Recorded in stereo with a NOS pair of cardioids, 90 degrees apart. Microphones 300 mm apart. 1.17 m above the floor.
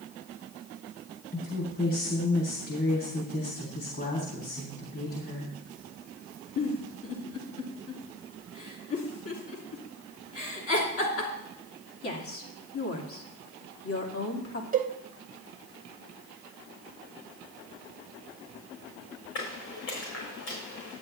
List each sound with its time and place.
1.3 s a woman speaking: 40° left, 3.5 m
6.6 s a giggle: 55° left, 3 m
12.0 s a woman speaking: 50° left, 2.5 m
14.7 s a cowbell: 30° right, 1.2 m
19.4 s footsteps: 60° left, 6 m